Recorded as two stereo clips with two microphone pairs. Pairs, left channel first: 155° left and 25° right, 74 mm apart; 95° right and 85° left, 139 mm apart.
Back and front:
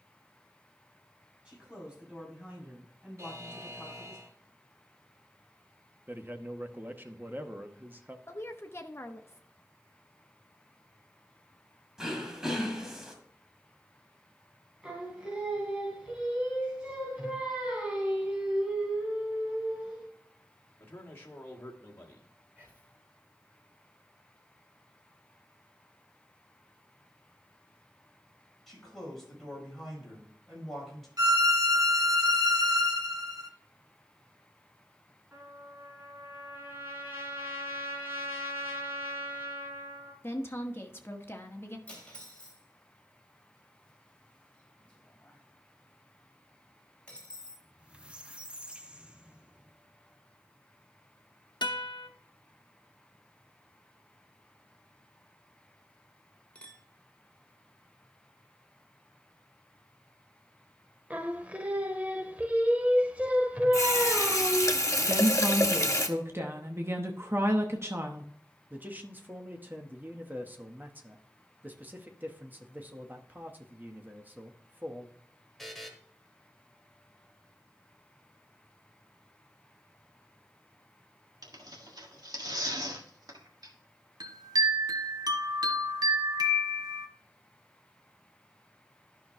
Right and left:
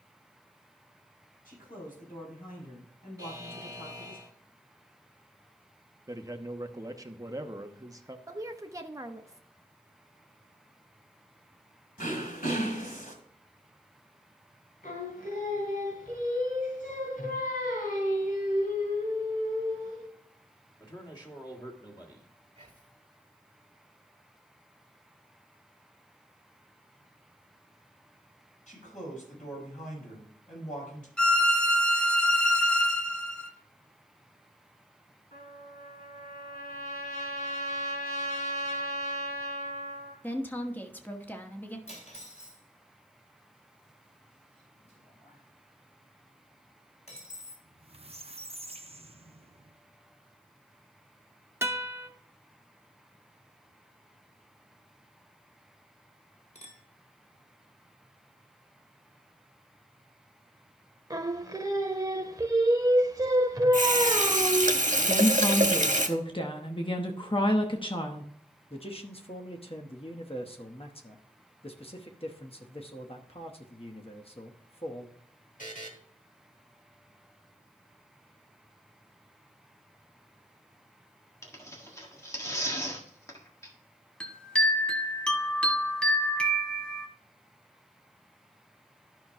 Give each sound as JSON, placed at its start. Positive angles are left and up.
{"t": 1.4, "sound": "a man speaking", "azimuth_deg": -105, "distance_m": 5.0}
{"t": 3.2, "sound": "a buzzer", "azimuth_deg": 20, "distance_m": 1.3}
{"t": 6.1, "sound": "a man speaking", "azimuth_deg": 30, "distance_m": 0.7}
{"t": 8.3, "sound": "a woman speaking", "azimuth_deg": 130, "distance_m": 0.6}
{"t": 12.0, "sound": "throat clearing", "azimuth_deg": -110, "distance_m": 1.7}
{"t": 14.8, "sound": "singing", "azimuth_deg": -100, "distance_m": 3.0}
{"t": 20.8, "sound": "a man speaking", "azimuth_deg": -150, "distance_m": 1.8}
{"t": 22.6, "sound": "whispering", "azimuth_deg": 40, "distance_m": 2.0}
{"t": 28.7, "sound": "a man speaking", "azimuth_deg": -120, "distance_m": 4.5}
{"t": 31.2, "sound": "a violin", "azimuth_deg": -10, "distance_m": 0.7}
{"t": 35.3, "sound": "a trumpet", "azimuth_deg": -90, "distance_m": 2.5}
{"t": 40.2, "sound": "a woman speaking", "azimuth_deg": -165, "distance_m": 1.1}
{"t": 41.9, "sound": "cutlery clinking", "azimuth_deg": -130, "distance_m": 2.5}
{"t": 47.6, "sound": "a squeak", "azimuth_deg": 45, "distance_m": 0.6}
{"t": 51.6, "sound": "a guitar", "azimuth_deg": 155, "distance_m": 0.7}
{"t": 56.5, "sound": "a clink", "azimuth_deg": -130, "distance_m": 1.6}
{"t": 61.1, "sound": "singing", "azimuth_deg": 35, "distance_m": 0.6}
{"t": 63.7, "sound": "a running tap", "azimuth_deg": 110, "distance_m": 1.1}
{"t": 65.1, "sound": "a woman speaking", "azimuth_deg": -65, "distance_m": 0.8}
{"t": 68.7, "sound": "a man speaking", "azimuth_deg": -80, "distance_m": 1.0}
{"t": 75.6, "sound": "a buzzer", "azimuth_deg": -120, "distance_m": 1.3}
{"t": 81.4, "sound": "tearing paper", "azimuth_deg": -30, "distance_m": 1.6}
{"t": 84.2, "sound": "a chime", "azimuth_deg": -10, "distance_m": 1.2}